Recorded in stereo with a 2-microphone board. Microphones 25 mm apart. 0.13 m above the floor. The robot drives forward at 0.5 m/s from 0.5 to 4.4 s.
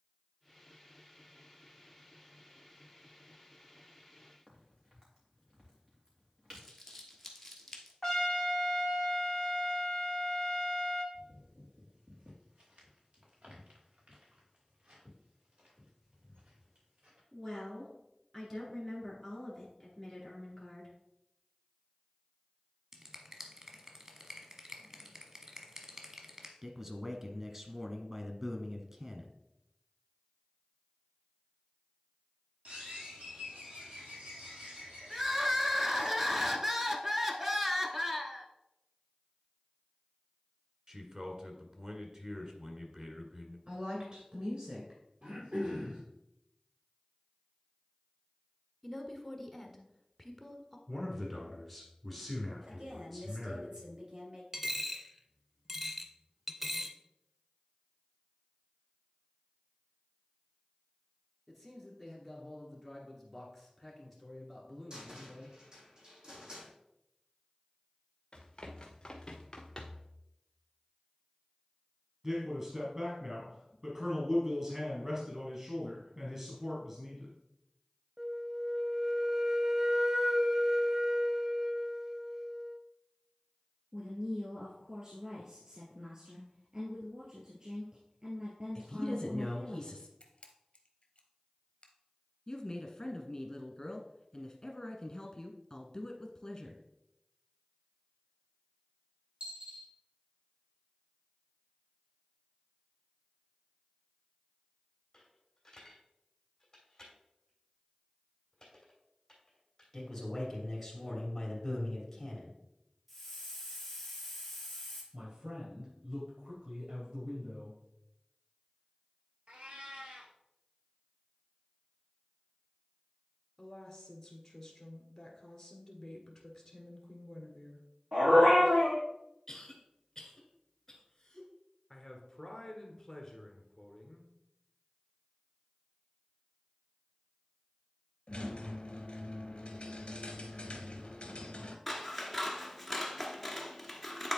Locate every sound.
4.5 s a crack: 40° right (ahead or behind), 3 m
6.5 s crumpling: 5° left (ahead or behind), 1.3 m
8.0 s a trumpet: 20° left (ahead or behind), 1.4 m
11.1 s footsteps: 50° right (ahead or behind), 3 m; by 17.2 s 75° right (ahead or behind), 5.5 m
17.3 s a woman speaking: 15° right (ahead or behind), 2.5 m
22.9 s a finger snap: 25° right (ahead or behind), 1.3 m
26.6 s a man speaking: 20° right (ahead or behind), 1.3 m
32.6 s a bird: 75° right (ahead or behind), 2.5 m
35.1 s crying: 15° right (ahead or behind), 0.8 m
40.9 s a man speaking: 30° right (ahead or behind), 1.4 m
43.7 s a woman speaking: 40° right (ahead or behind), 2 m
45.2 s throat clearing: 70° right (ahead or behind), 2.5 m
48.8 s a woman speaking: centre (ahead or behind), 1.0 m
50.9 s a man speaking: 5° right (ahead or behind), 1.8 m
52.7 s a woman speaking: 50° right (ahead or behind), 3 m
54.5 s a dropped coin: 10° right (ahead or behind), 0.6 m
61.5 s a man speaking: 5° right (ahead or behind), 2.5 m
64.9 s a cupboard door: 35° right (ahead or behind), 2.5 m
68.3 s running footsteps: 30° left (ahead or behind), 2 m; by 70.1 s 15° left (ahead or behind), 1.1 m
72.2 s a man speaking: 25° right (ahead or behind), 1.9 m
78.2 s a flute: 25° right (ahead or behind), 0.8 m
83.9 s a woman speaking: 30° right (ahead or behind), 2.5 m
88.8 s a woman speaking: 20° left (ahead or behind), 1.1 m
90.2 s a camera shutter: 45° left (ahead or behind), 1.1 m
92.5 s a woman speaking: 25° left (ahead or behind), 1.2 m
99.4 s a dropped coin: 50° right (ahead or behind), 2.5 m
105.1 s a dropped coin: 15° left (ahead or behind), 2.5 m
109.9 s a man speaking: 5° left (ahead or behind), 3.5 m
113.1 s a hiss: 5° right (ahead or behind), 1.6 m
115.1 s a man speaking: 50° right (ahead or behind), 3 m
119.5 s a cat meowing: 65° right (ahead or behind), 1.2 m
123.6 s a woman speaking: 10° left (ahead or behind), 1.7 m
128.1 s a dog barking: 55° right (ahead or behind), 2.5 m
129.5 s a cough: 25° left (ahead or behind), 1.6 m
131.9 s a man speaking: 15° left (ahead or behind), 1.5 m
138.3 s a squeak: 45° left (ahead or behind), 1.0 m
141.9 s scissors: centre (ahead or behind), 0.9 m